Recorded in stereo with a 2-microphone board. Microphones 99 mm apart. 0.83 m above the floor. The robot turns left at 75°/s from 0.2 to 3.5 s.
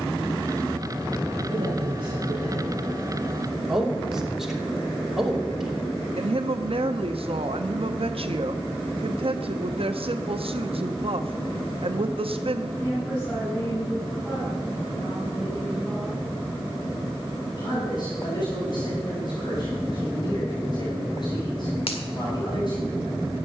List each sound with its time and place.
1.5 s a man speaking: 70° right, 5.5 m; by 2.8 s 165° right, 5.5 m
3.7 s a man speaking: 5° right (ahead or behind), 2.5 m
6.2 s a woman speaking: 70° right (ahead or behind), 0.8 m
12.8 s a woman speaking: 20° left (ahead or behind), 7.5 m
17.5 s a man speaking: 40° left (ahead or behind), 7 m
21.9 s a finger snap: 75° left (ahead or behind), 1.8 m